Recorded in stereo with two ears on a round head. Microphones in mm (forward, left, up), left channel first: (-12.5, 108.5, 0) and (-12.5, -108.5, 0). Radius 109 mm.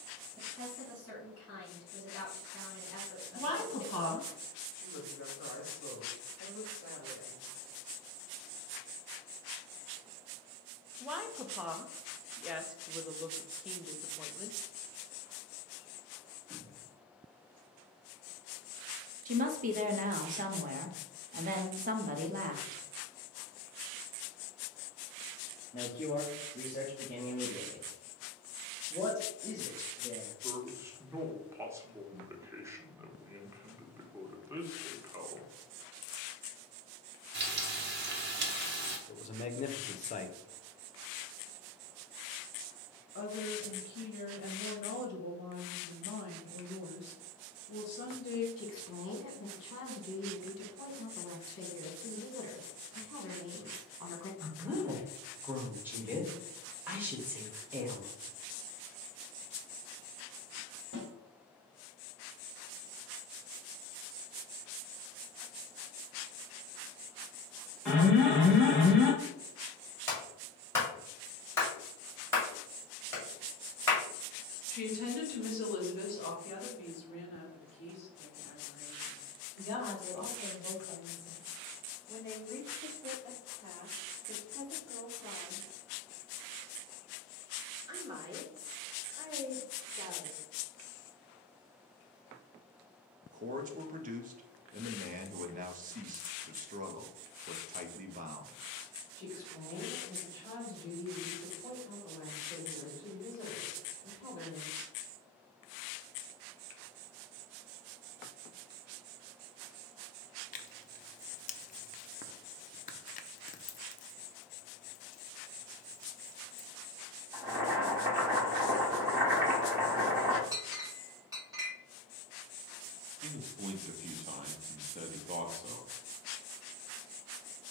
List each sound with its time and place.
0.4 s a woman speaking: 5° left (ahead or behind), 2.5 m
3.4 s a woman speaking: 70° right (ahead or behind), 1.5 m
4.8 s a man speaking: 40° left (ahead or behind), 1.8 m
11.0 s a woman speaking: 5° right (ahead or behind), 0.6 m
16.5 s a cupboard door: 20° right (ahead or behind), 1.0 m
19.2 s a woman speaking: 35° right (ahead or behind), 0.6 m
25.7 s a man speaking: 25° left (ahead or behind), 0.9 m
28.9 s a man speaking: 10° left (ahead or behind), 1.0 m
30.4 s a man speaking: 10° right (ahead or behind), 0.9 m
37.3 s frying: 45° right (ahead or behind), 0.7 m
39.1 s a man speaking: 30° left (ahead or behind), 0.6 m
43.1 s a woman speaking: 45° left (ahead or behind), 1.5 m
48.6 s a woman speaking: 55° left (ahead or behind), 1.5 m
54.4 s a woman speaking: 10° right (ahead or behind), 1.2 m
60.9 s a snare drum: 45° right (ahead or behind), 1.5 m
67.8 s an alarm: 5° left (ahead or behind), 1.4 m
70.1 s a clap: 10° left (ahead or behind), 2 m
74.7 s a woman speaking: 40° left (ahead or behind), 1.4 m
76.4 s a woman speaking: 30° left (ahead or behind), 1.4 m
79.5 s a woman speaking: 35° left (ahead or behind), 1.9 m
82.1 s a woman speaking: 15° left (ahead or behind), 1.6 m
87.9 s a woman speaking: 15° right (ahead or behind), 1.0 m
93.2 s a man speaking: 35° right (ahead or behind), 0.5 m
99.2 s a woman speaking: 10° left (ahead or behind), 2.0 m
110.5 s tearing paper: 35° left (ahead or behind), 0.5 m
117.3 s boiling: 10° right (ahead or behind), 1.1 m
120.5 s a clink: 15° right (ahead or behind), 1.3 m
123.2 s a man speaking: 30° right (ahead or behind), 0.7 m